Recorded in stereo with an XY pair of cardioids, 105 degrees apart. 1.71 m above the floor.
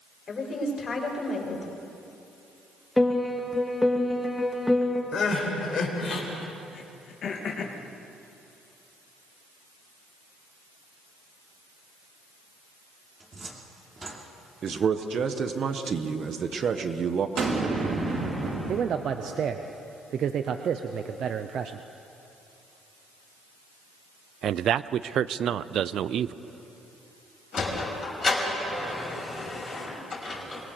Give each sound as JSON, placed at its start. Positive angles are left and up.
{"t": 0.3, "sound": "a woman speaking", "azimuth_deg": 45, "distance_m": 6.0}
{"t": 3.0, "sound": "a piano", "azimuth_deg": 10, "distance_m": 2.5}
{"t": 5.1, "sound": "crying", "azimuth_deg": 55, "distance_m": 3.5}
{"t": 6.7, "sound": "throat clearing", "azimuth_deg": 60, "distance_m": 2.5}
{"t": 13.2, "sound": "a cupboard door", "azimuth_deg": -35, "distance_m": 2.5}
{"t": 14.6, "sound": "a man speaking", "azimuth_deg": -50, "distance_m": 1.4}
{"t": 17.4, "sound": "an explosion", "azimuth_deg": -50, "distance_m": 3.0}
{"t": 18.7, "sound": "a man speaking", "azimuth_deg": -55, "distance_m": 0.8}
{"t": 24.4, "sound": "a man speaking", "azimuth_deg": -60, "distance_m": 0.5}
{"t": 27.5, "sound": "a sliding door", "azimuth_deg": 40, "distance_m": 5.5}